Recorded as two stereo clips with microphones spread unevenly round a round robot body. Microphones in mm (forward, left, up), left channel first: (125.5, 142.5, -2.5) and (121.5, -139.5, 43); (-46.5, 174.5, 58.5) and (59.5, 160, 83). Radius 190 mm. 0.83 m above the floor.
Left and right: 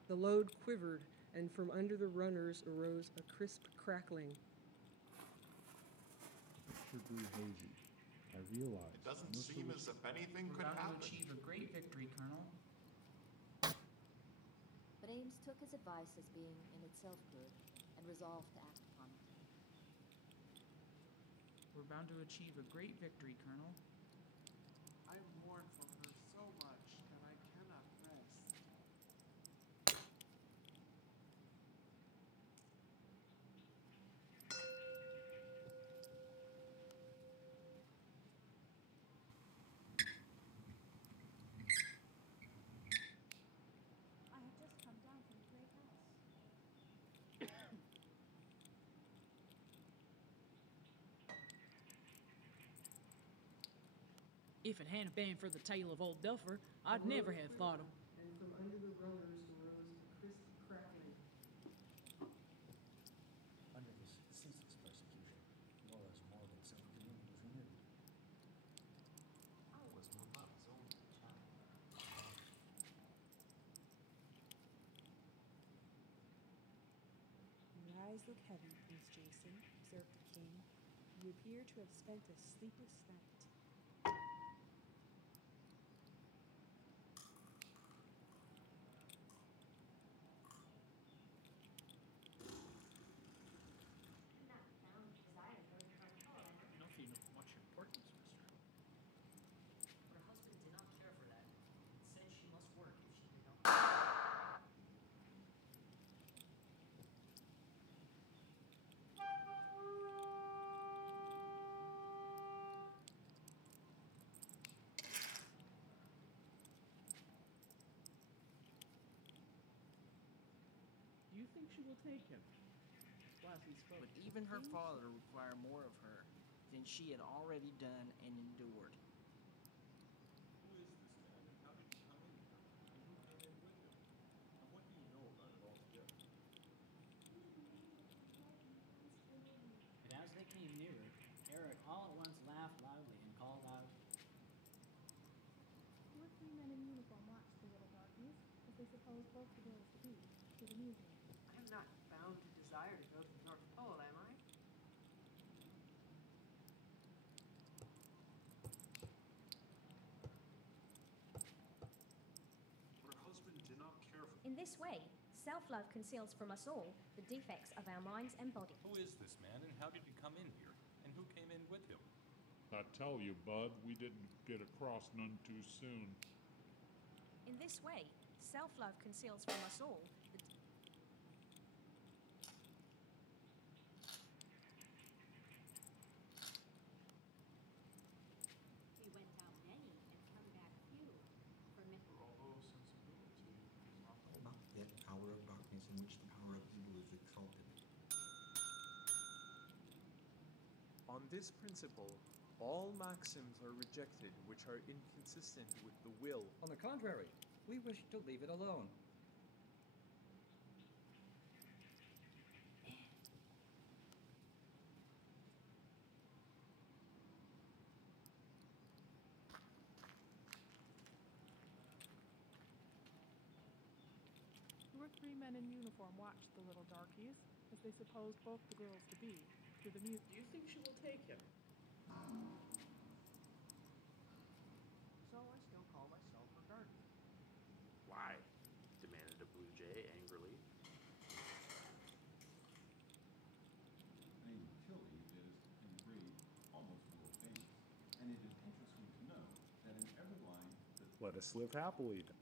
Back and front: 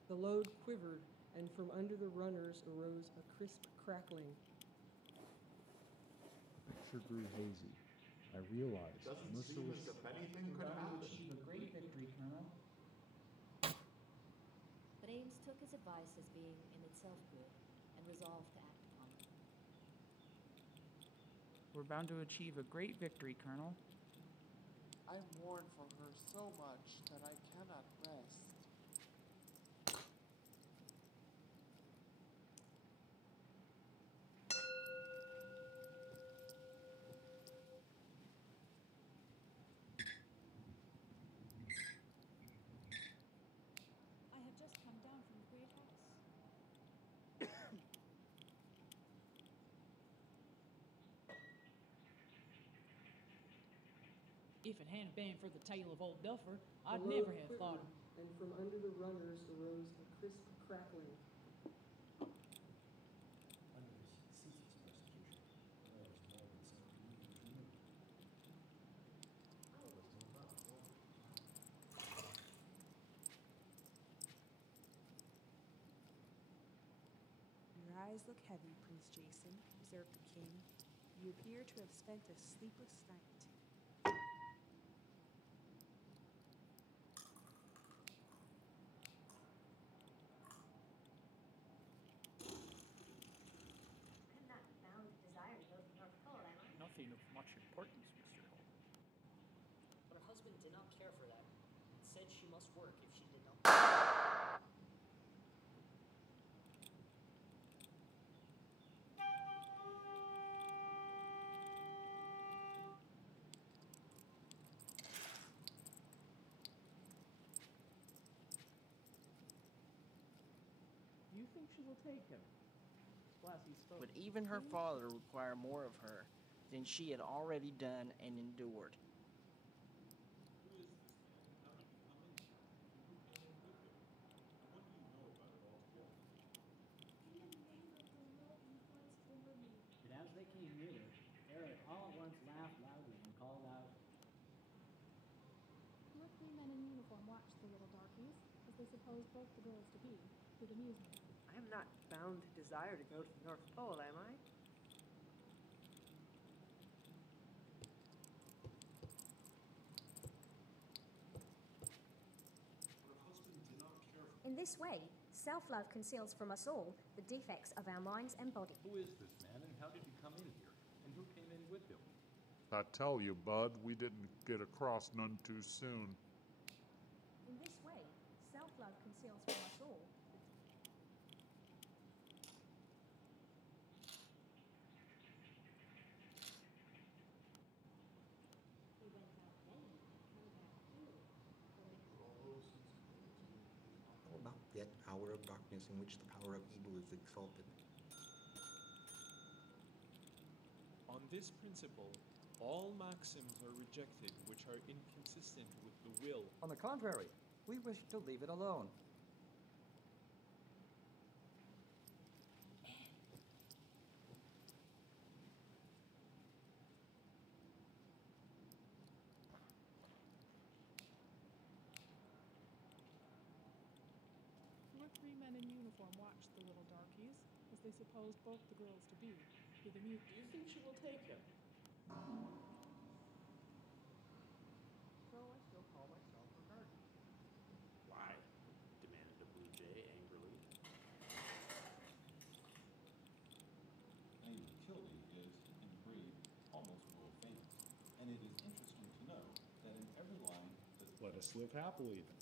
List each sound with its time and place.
0.1 s a woman speaking: 35° right, 0.7 m
5.1 s footsteps: 65° right, 5 m; by 7.6 s 115° right, 2.5 m
6.6 s a man speaking: 160° right, 0.5 m
8.9 s a man speaking: 75° right, 3.5 m
10.5 s a woman speaking: 70° right, 5.5 m
13.6 s a zipper: 10° right, 1.0 m
15.0 s a woman speaking: 15° left, 1.9 m
21.7 s a woman speaking: 110° left, 0.8 m
25.1 s a woman speaking: 135° left, 1.6 m
29.9 s breaking glass: 30° right, 1.6 m
32.6 s a pop: straight behind, 1.0 m
34.5 s a bell: 155° left, 3 m
39.3 s a squeak: 70° right, 2 m
44.3 s a woman speaking: 175° right, 1.3 m
47.4 s a cough: 175° left, 0.9 m
51.3 s a piano: 120° right, 1.5 m
54.6 s a woman speaking: 35° right, 0.8 m
56.9 s a woman speaking: 135° left, 3.5 m
61.6 s dishes clattering: 140° left, 1.0 m
63.7 s a man speaking: 15° right, 4.5 m
69.7 s a woman speaking: 80° right, 3.5 m
71.9 s a splash: 105° left, 4.5 m
77.8 s a woman speaking: 130° right, 0.9 m
84.0 s a piano: 80° left, 0.9 m
87.2 s chewing: 100° left, 8.5 m
92.4 s crumpling: 150° left, 7 m
94.3 s a woman speaking: 105° left, 9 m
96.8 s a man speaking: 70° left, 1.7 m
100.1 s a man speaking: 145° left, 4.5 m
103.7 s a clap: 85° left, 1.0 m
109.2 s a flute: 175° right, 3.5 m
115.0 s crumpling: 30° right, 6.5 m
121.3 s a woman speaking: 145° right, 0.6 m
124.0 s a man speaking: 85° left, 0.8 m
130.6 s a man speaking: 15° left, 9.5 m
137.2 s a woman speaking: 85° left, 10 m
140.0 s a man speaking: 115° right, 2 m
146.1 s a woman speaking: 165° left, 1.1 m
151.5 s a woman speaking: 105° left, 1.9 m
157.8 s a thud: 155° right, 0.7 m
163.0 s a man speaking: straight ahead, 8 m
164.4 s a man speaking: 165° left, 1.0 m
168.8 s a man speaking: 105° right, 1.6 m
172.7 s a man speaking: 140° left, 0.7 m
177.5 s a man speaking: 80° right, 0.7 m
179.5 s a snare drum: 175° right, 0.7 m
182.4 s a camera shutter: 15° left, 5 m
189.0 s a woman speaking: 60° right, 2.5 m
192.1 s a man speaking: straight ahead, 8 m
194.2 s a man speaking: 85° left, 2.5 m
198.1 s a buzzer: 70° right, 2.5 m
201.1 s a man speaking: 20° left, 1.3 m
206.6 s a man speaking: 55° left, 1.4 m
212.8 s whispering: 135° left, 5 m
219.4 s footsteps: 70° right, 1.3 m; by 224.8 s 60° right, 4.5 m
224.9 s a woman speaking: 10° left, 0.8 m
230.3 s a woman speaking: 30° left, 3.5 m
231.9 s dripping: 60° left, 7 m
235.2 s a man speaking: 115° right, 0.8 m
238.1 s a man speaking: 5° left, 3 m
240.8 s cutlery clinking: 95° left, 4.5 m
244.4 s a man speaking: 150° left, 5.5 m
251.2 s a man speaking: 5° right, 0.9 m